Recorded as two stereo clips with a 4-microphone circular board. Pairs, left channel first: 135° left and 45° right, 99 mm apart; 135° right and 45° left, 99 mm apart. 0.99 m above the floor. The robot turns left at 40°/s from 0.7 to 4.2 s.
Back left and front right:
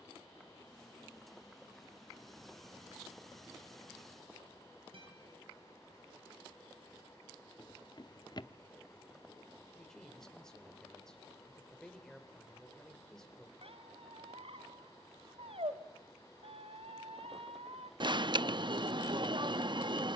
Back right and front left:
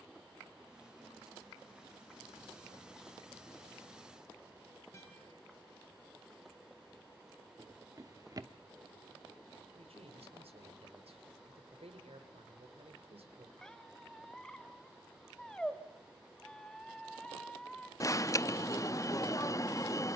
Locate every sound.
4.9 s a guitar: 70° right, 9 m
7.6 s a drawer: 95° left, 0.9 m
9.8 s a man speaking: 50° left, 3.5 m
13.6 s a squeak: 50° right, 1.9 m
18.0 s an alarm: 80° right, 0.7 m